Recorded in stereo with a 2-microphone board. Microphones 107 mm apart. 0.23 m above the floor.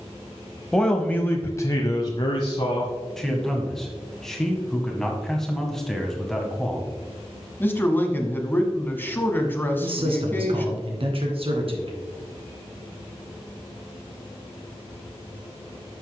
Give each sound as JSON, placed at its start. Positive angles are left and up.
{"t": 0.7, "sound": "a man speaking", "side_deg": 5, "distance_m": 0.9}
{"t": 3.2, "sound": "a man speaking", "side_deg": 5, "distance_m": 1.8}
{"t": 7.6, "sound": "a man speaking", "side_deg": 20, "distance_m": 1.5}
{"t": 9.8, "sound": "a man speaking", "side_deg": -60, "distance_m": 2.0}